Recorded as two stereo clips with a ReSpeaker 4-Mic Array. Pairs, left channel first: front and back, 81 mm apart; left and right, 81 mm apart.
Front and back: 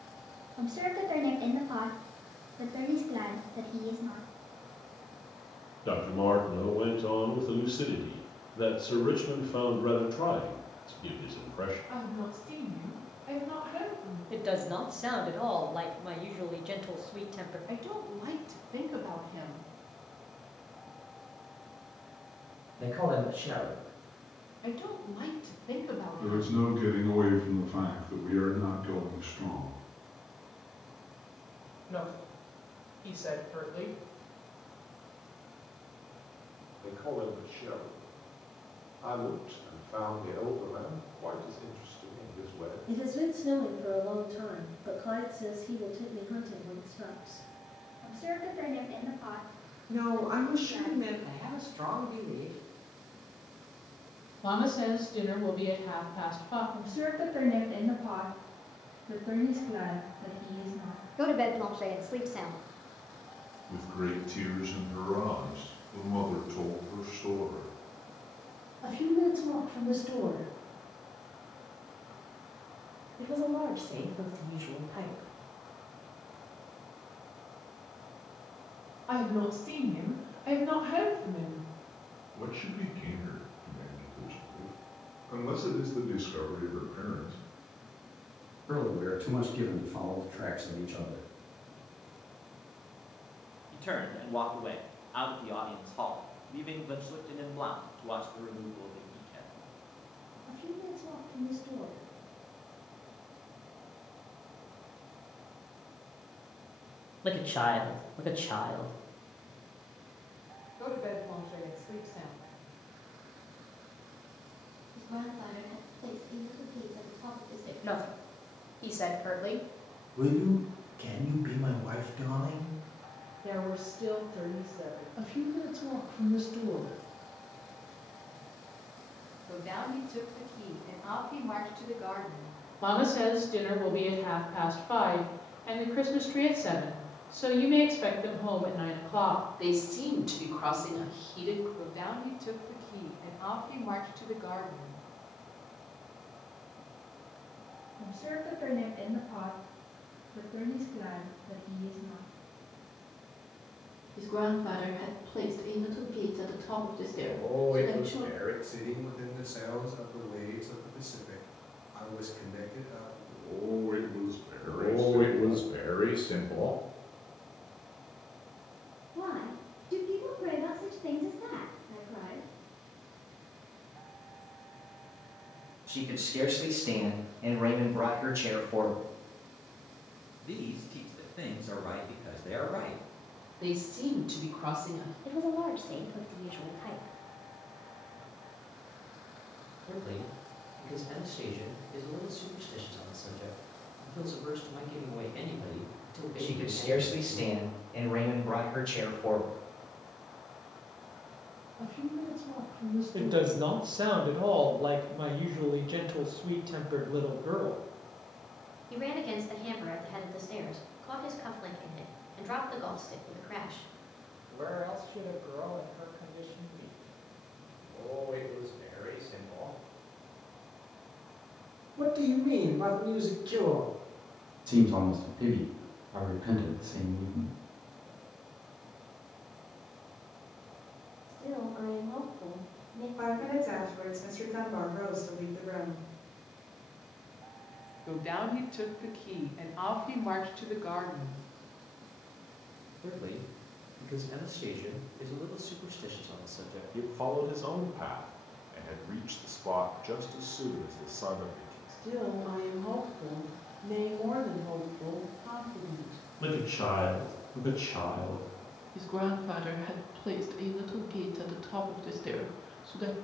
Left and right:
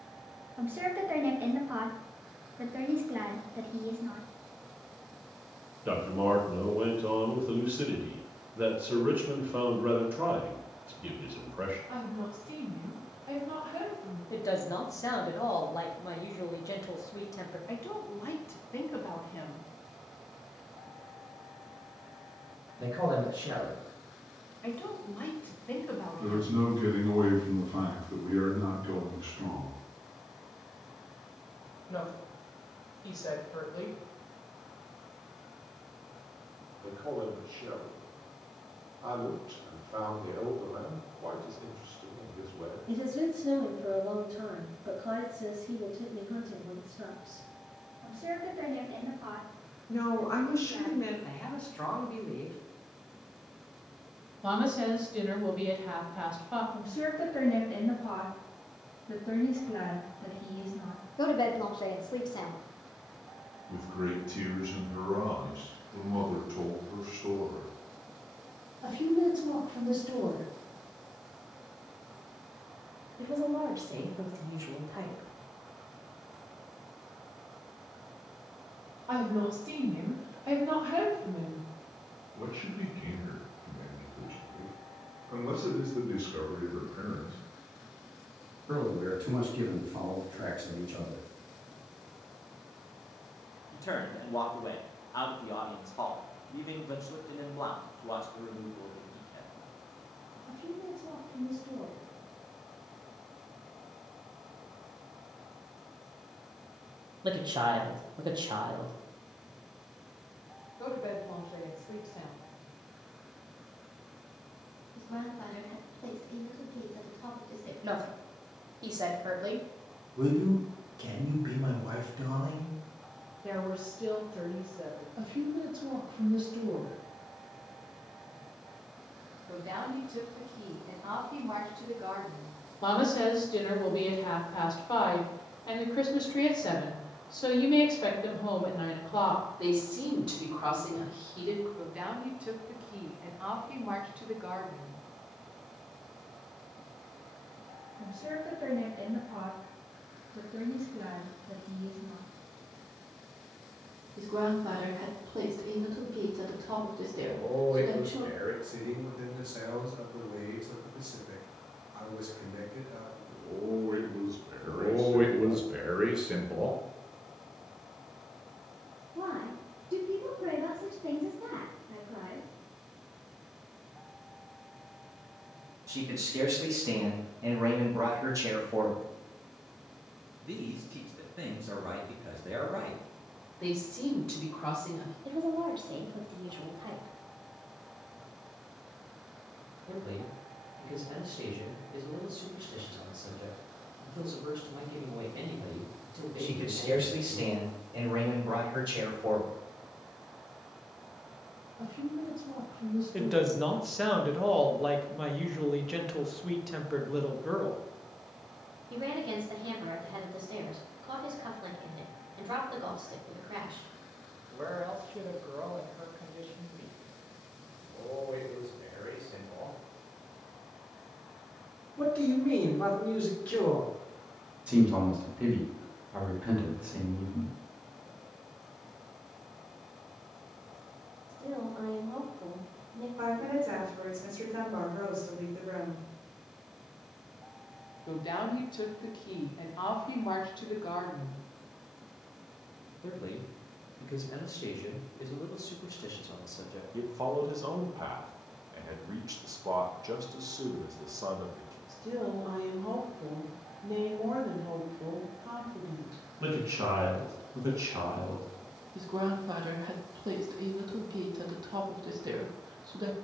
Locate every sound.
0.6 s a woman speaking: 155° right, 0.6 m
5.8 s a man speaking: 25° right, 0.6 m
11.9 s a woman speaking: 110° right, 1.9 m
14.3 s a woman speaking: 105° left, 0.5 m
17.7 s a woman speaking: 145° left, 0.6 m
22.8 s a man speaking: 115° right, 1.9 m
24.6 s a woman speaking: 20° left, 0.6 m
26.2 s a man speaking: 105° right, 1.2 m
31.9 s a woman speaking: 60° left, 0.9 m
36.8 s a man speaking: 110° right, 1.1 m
42.9 s a woman speaking: 120° right, 1.4 m
48.0 s a woman speaking: 100° right, 1.5 m
49.9 s a woman speaking: 140° left, 0.9 m
51.2 s a man speaking: 165° left, 0.8 m
54.4 s a woman speaking: 15° right, 0.7 m
56.7 s a woman speaking: 135° left, 0.9 m
61.2 s a woman speaking: 100° left, 0.5 m
63.7 s a man speaking: 75° right, 1.2 m
68.8 s a woman speaking: 110° right, 1.2 m
73.2 s a woman speaking: 135° right, 0.8 m
79.1 s a woman speaking: 95° right, 1.6 m
82.3 s a man speaking: 60° right, 1.2 m
88.7 s a man speaking: 110° right, 1.9 m
93.7 s a man speaking: 70° left, 0.5 m
100.5 s a woman speaking: 125° right, 1.3 m
107.2 s a man speaking: 70° right, 0.6 m
110.8 s a woman speaking: 55° left, 0.8 m
115.0 s a woman speaking: 160° left, 1.2 m
117.8 s a woman speaking: 55° right, 0.7 m
120.2 s a man speaking: 120° right, 1.0 m
123.4 s a woman speaking: 170° right, 0.5 m
125.2 s a woman speaking: 100° right, 0.8 m
129.5 s a woman speaking: 80° right, 0.8 m
132.8 s a woman speaking: 60° left, 0.7 m
139.6 s a woman speaking: 95° right, 1.5 m
141.8 s a woman speaking: 20° right, 0.6 m
148.0 s a woman speaking: 60° right, 1.7 m
154.2 s a woman speaking: 50° right, 0.7 m
157.2 s a man speaking: 75° right, 1.5 m
158.6 s a man speaking: 65° right, 1.3 m
163.3 s a man speaking: 130° right, 0.6 m
164.6 s a man speaking: 10° right, 0.5 m
169.2 s a woman speaking: 65° right, 1.0 m
175.9 s a man speaking: 130° right, 0.8 m
180.4 s a man speaking: 50° right, 0.5 m
183.6 s a woman speaking: 160° left, 1.1 m
185.2 s a woman speaking: 70° right, 0.7 m
189.9 s a man speaking: 85° right, 1.2 m
196.4 s a man speaking: 80° right, 1.5 m
201.8 s a woman speaking: 105° right, 1.9 m
203.1 s a woman speaking: straight behind, 0.5 m
208.9 s a woman speaking: 80° right, 0.9 m
214.5 s a man speaking: 160° right, 0.6 m
217.8 s a man speaking: 60° right, 1.5 m
222.0 s a man speaking: 160° left, 0.9 m
224.7 s a man speaking: 165° right, 0.9 m
231.3 s a woman speaking: 80° right, 0.9 m
233.2 s a woman speaking: 75° right, 1.5 m
238.1 s a woman speaking: 80° left, 0.6 m
243.0 s a man speaking: 130° left, 0.6 m
246.9 s a man speaking: 130° right, 0.5 m
251.9 s a woman speaking: 130° right, 1.1 m
256.4 s a man speaking: 45° right, 1.3 m
258.9 s a woman speaking: 95° right, 0.6 m